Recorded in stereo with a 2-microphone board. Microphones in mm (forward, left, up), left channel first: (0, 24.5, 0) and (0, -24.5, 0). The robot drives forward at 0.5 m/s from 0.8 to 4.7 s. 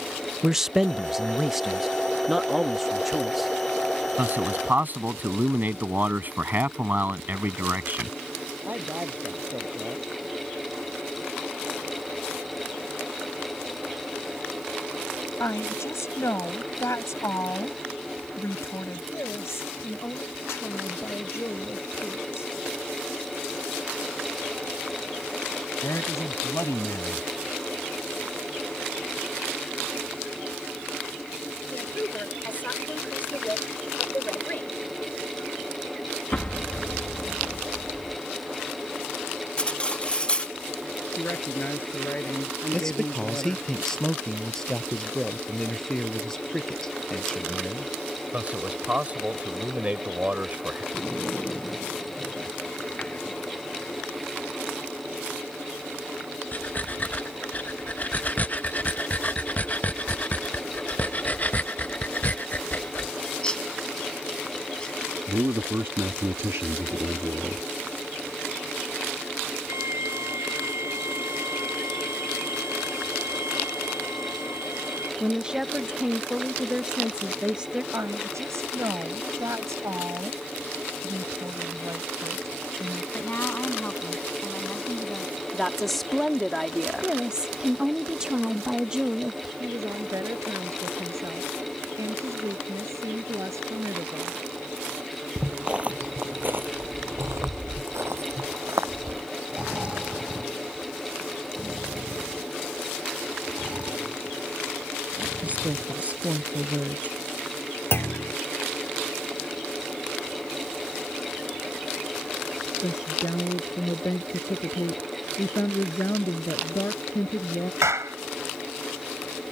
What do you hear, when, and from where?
0.4 s a man speaking: 10° right (ahead or behind); by 3.5 s 5° right (ahead or behind)
4.2 s a man speaking: 40° right (ahead or behind)
8.7 s a woman speaking: 40° right (ahead or behind)
15.4 s a woman speaking: 70° left (ahead or behind)
19.1 s a woman speaking: 60° left (ahead or behind)
25.8 s a man speaking: 80° left
31.7 s a woman speaking: 40° left (ahead or behind)
36.3 s an explosion: 30° left (ahead or behind)
39.6 s cutlery clinking: 25° left (ahead or behind)
41.2 s a man speaking: 40° left (ahead or behind)
42.7 s a man speaking: 10° left (ahead or behind)
48.3 s a man speaking: 30° right (ahead or behind)
50.9 s a sliding door: 20° left (ahead or behind)
56.5 s breathing: 35° left (ahead or behind)
63.2 s a bird: 20° left (ahead or behind)
65.3 s a man speaking: 60° right (ahead or behind)
69.7 s a violin: 65° right (ahead or behind)
75.2 s a woman speaking: 15° right (ahead or behind)
77.9 s a woman speaking: 85° right
83.1 s a woman speaking: 35° left (ahead or behind)
85.5 s a woman speaking: 5° left (ahead or behind)
87.0 s a woman speaking: 15° right (ahead or behind)
89.6 s a woman speaking: 75° right (ahead or behind)
95.4 s footsteps: 15° right (ahead or behind); by 99.3 s 75° right (ahead or behind)
99.5 s snoring: 25° right (ahead or behind)
105.4 s a woman speaking: 30° right (ahead or behind)
107.9 s a clunk: 50° left (ahead or behind)
112.8 s a woman speaking: 80° left
117.8 s a clap: 85° right